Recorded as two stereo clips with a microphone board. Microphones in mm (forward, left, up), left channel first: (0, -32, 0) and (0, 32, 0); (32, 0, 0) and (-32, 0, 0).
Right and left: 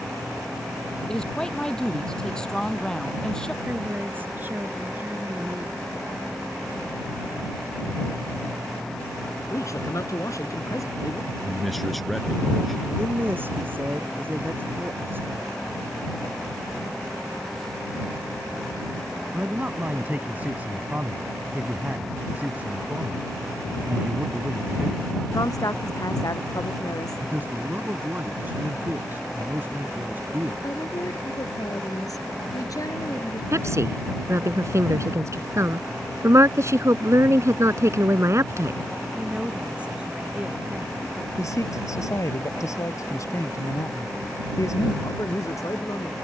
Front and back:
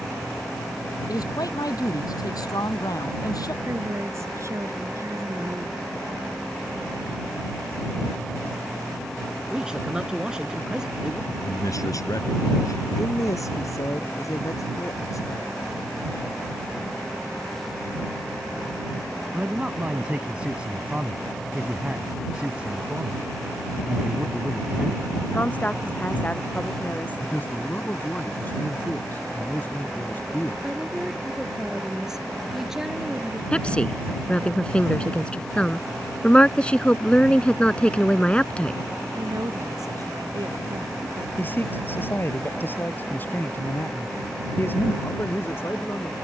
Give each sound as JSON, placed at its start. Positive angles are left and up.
{"t": 1.1, "sound": "a woman speaking", "azimuth_deg": -10}
{"t": 3.6, "sound": "a woman speaking", "azimuth_deg": 145}
{"t": 9.5, "sound": "a man speaking", "azimuth_deg": -105}
{"t": 11.4, "sound": "a man speaking", "azimuth_deg": 0}
{"t": 13.0, "sound": "a woman speaking", "azimuth_deg": 35}
{"t": 19.3, "sound": "a man speaking", "azimuth_deg": 125}
{"t": 25.3, "sound": "a woman speaking", "azimuth_deg": -65}
{"t": 27.2, "sound": "a man speaking", "azimuth_deg": 45}
{"t": 30.6, "sound": "a woman speaking", "azimuth_deg": -100}
{"t": 33.5, "sound": "a woman speaking", "azimuth_deg": 70}
{"t": 39.1, "sound": "a woman speaking", "azimuth_deg": 165}
{"t": 41.4, "sound": "a man speaking", "azimuth_deg": -55}
{"t": 45.0, "sound": "a man speaking", "azimuth_deg": -55}